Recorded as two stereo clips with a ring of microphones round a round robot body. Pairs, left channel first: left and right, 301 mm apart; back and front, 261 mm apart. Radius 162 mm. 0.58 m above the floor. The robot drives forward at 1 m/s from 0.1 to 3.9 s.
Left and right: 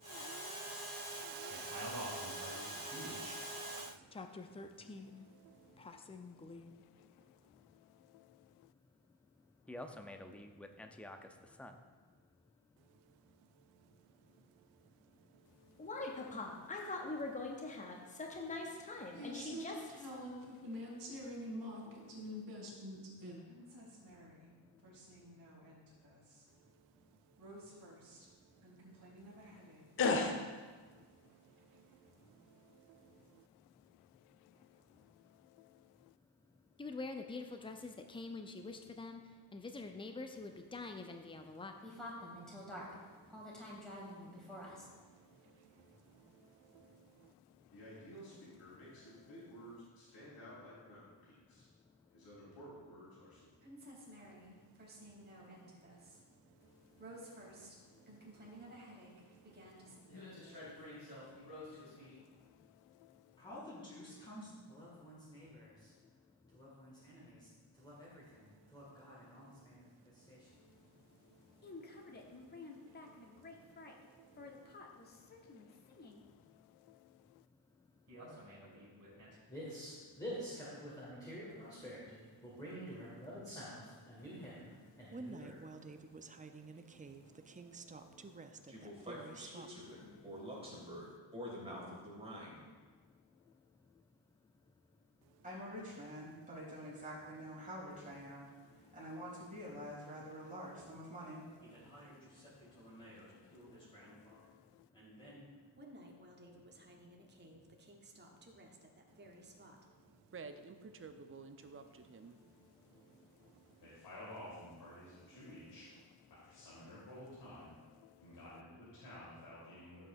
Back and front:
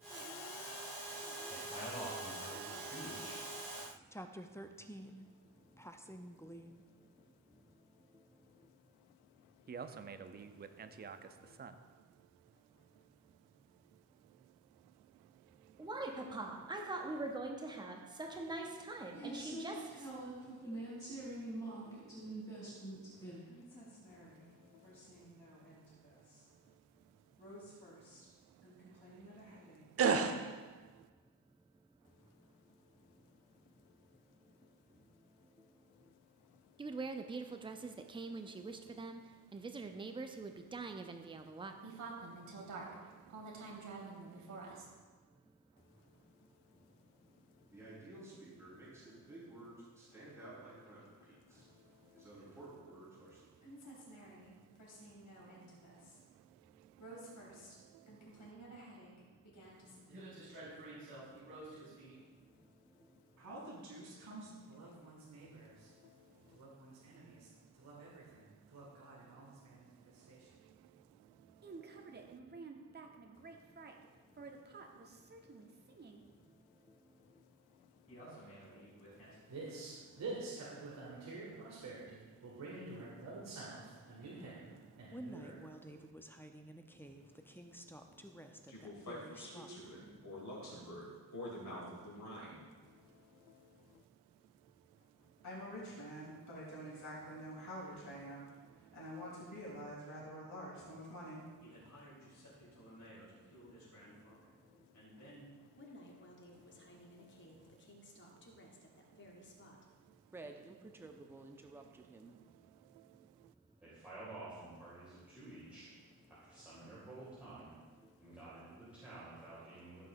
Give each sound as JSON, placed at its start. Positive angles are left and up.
{"t": 1.5, "sound": "a man speaking", "azimuth_deg": -105, "distance_m": 3.5}
{"t": 4.1, "sound": "a woman speaking", "azimuth_deg": 120, "distance_m": 0.6}
{"t": 9.7, "sound": "a man speaking", "azimuth_deg": 5, "distance_m": 0.7}
{"t": 15.8, "sound": "a woman speaking", "azimuth_deg": 55, "distance_m": 1.2}
{"t": 19.1, "sound": "a woman speaking", "azimuth_deg": -105, "distance_m": 3.5}
{"t": 23.5, "sound": "a woman speaking", "azimuth_deg": -120, "distance_m": 3.5}
{"t": 30.0, "sound": "a gasp", "azimuth_deg": 40, "distance_m": 0.9}
{"t": 36.8, "sound": "a woman speaking", "azimuth_deg": 40, "distance_m": 0.7}
{"t": 41.8, "sound": "a woman speaking", "azimuth_deg": 0, "distance_m": 3.5}
{"t": 47.7, "sound": "a man speaking", "azimuth_deg": 80, "distance_m": 5.5}
{"t": 53.6, "sound": "a woman speaking", "azimuth_deg": -150, "distance_m": 3.5}
{"t": 60.1, "sound": "a man speaking", "azimuth_deg": 45, "distance_m": 4.5}
{"t": 63.4, "sound": "a woman speaking", "azimuth_deg": 15, "distance_m": 5.0}
{"t": 64.7, "sound": "a man speaking", "azimuth_deg": 15, "distance_m": 2.0}
{"t": 71.6, "sound": "a woman speaking", "azimuth_deg": 40, "distance_m": 1.5}
{"t": 78.1, "sound": "a man speaking", "azimuth_deg": -130, "distance_m": 4.5}
{"t": 79.5, "sound": "a man speaking", "azimuth_deg": 10, "distance_m": 2.5}
{"t": 85.1, "sound": "a woman speaking", "azimuth_deg": -110, "distance_m": 0.6}
{"t": 88.7, "sound": "a man speaking", "azimuth_deg": -160, "distance_m": 3.5}
{"t": 95.4, "sound": "a woman speaking", "azimuth_deg": -155, "distance_m": 4.0}
{"t": 101.6, "sound": "a man speaking", "azimuth_deg": 165, "distance_m": 4.0}
{"t": 105.8, "sound": "a woman speaking", "azimuth_deg": -140, "distance_m": 1.6}
{"t": 110.3, "sound": "a woman speaking", "azimuth_deg": -75, "distance_m": 0.7}
{"t": 113.8, "sound": "a man speaking", "azimuth_deg": 85, "distance_m": 3.5}